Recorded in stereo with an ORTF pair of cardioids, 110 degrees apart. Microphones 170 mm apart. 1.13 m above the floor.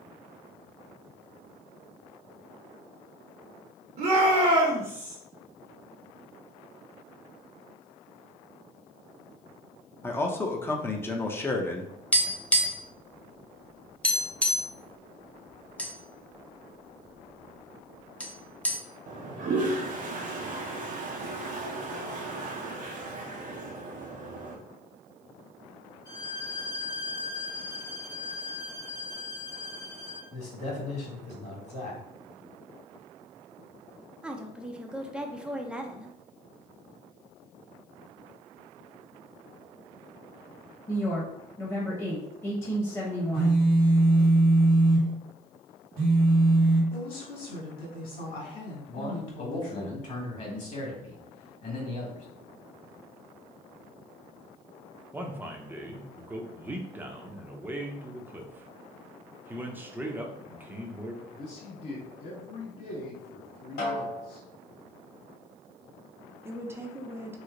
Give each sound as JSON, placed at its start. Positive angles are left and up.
{"t": 4.0, "sound": "a shout", "azimuth_deg": -60, "distance_m": 0.9}
{"t": 10.0, "sound": "a man speaking", "azimuth_deg": 15, "distance_m": 0.6}
{"t": 12.1, "sound": "tapping", "azimuth_deg": 10, "distance_m": 0.6}
{"t": 19.1, "sound": "a toilet flushing", "azimuth_deg": -50, "distance_m": 0.6}
{"t": 26.1, "sound": "a violin", "azimuth_deg": 15, "distance_m": 1.1}
{"t": 30.3, "sound": "a man speaking", "azimuth_deg": 40, "distance_m": 1.7}
{"t": 34.2, "sound": "a woman speaking", "azimuth_deg": -5, "distance_m": 0.5}
{"t": 40.9, "sound": "a woman speaking", "azimuth_deg": 15, "distance_m": 1.0}
{"t": 43.3, "sound": "a phone buzzing", "azimuth_deg": -65, "distance_m": 1.1}
{"t": 46.9, "sound": "a woman speaking", "azimuth_deg": 50, "distance_m": 1.7}
{"t": 48.9, "sound": "a man speaking", "azimuth_deg": 45, "distance_m": 1.8}
{"t": 55.1, "sound": "a man speaking", "azimuth_deg": -10, "distance_m": 0.6}
{"t": 61.2, "sound": "a man speaking", "azimuth_deg": 35, "distance_m": 1.5}
{"t": 63.8, "sound": "a snare drum", "azimuth_deg": 65, "distance_m": 1.6}
{"t": 66.5, "sound": "a woman speaking", "azimuth_deg": -15, "distance_m": 0.6}